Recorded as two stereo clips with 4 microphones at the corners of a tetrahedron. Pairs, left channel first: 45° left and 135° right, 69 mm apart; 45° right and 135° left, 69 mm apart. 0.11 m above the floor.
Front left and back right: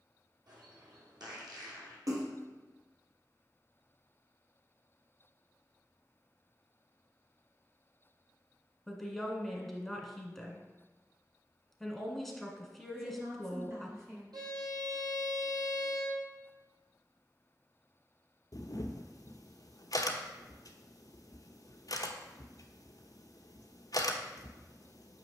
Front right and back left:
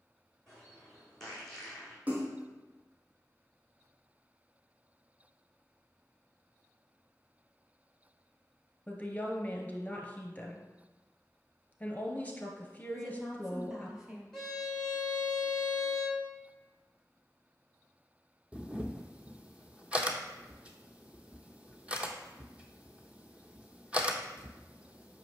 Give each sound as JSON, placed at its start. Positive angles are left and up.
{"t": 0.5, "sound": "a bird", "azimuth_deg": -130, "distance_m": 2.5}
{"t": 2.1, "sound": "a splash", "azimuth_deg": -160, "distance_m": 1.7}
{"t": 8.9, "sound": "a woman speaking", "azimuth_deg": -35, "distance_m": 1.1}
{"t": 12.9, "sound": "a woman speaking", "azimuth_deg": -150, "distance_m": 2.0}
{"t": 14.3, "sound": "a violin", "azimuth_deg": -130, "distance_m": 1.4}
{"t": 18.5, "sound": "a camera shutter", "azimuth_deg": 65, "distance_m": 0.8}